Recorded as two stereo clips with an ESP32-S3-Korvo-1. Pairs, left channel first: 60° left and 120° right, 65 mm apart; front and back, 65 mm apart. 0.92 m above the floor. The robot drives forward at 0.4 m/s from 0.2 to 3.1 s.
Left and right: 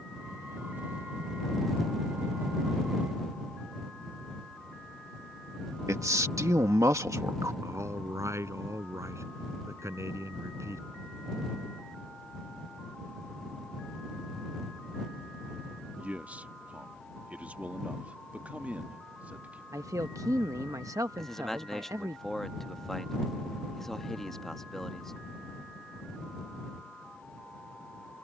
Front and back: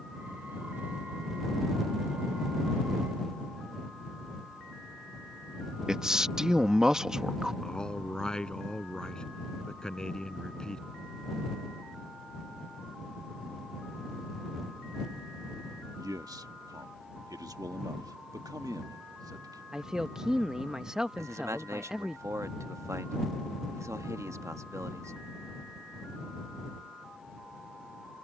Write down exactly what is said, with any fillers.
Its steel muscles were... All right, all right, the Canadian repeated. Yes, Tom, it is well enough, but come in, said the king. I feel keenly myself as his imagination every... went forward to a fight. He saw hideous possibilities.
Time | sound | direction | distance
5.9 | a man speaking | 100° right | ?
7.6 | a man speaking | 80° right | ?
16.0 | a man speaking | 175° left | ?
19.7 | a man speaking | 100° right | ?
21.2 | a man speaking | 145° left | ?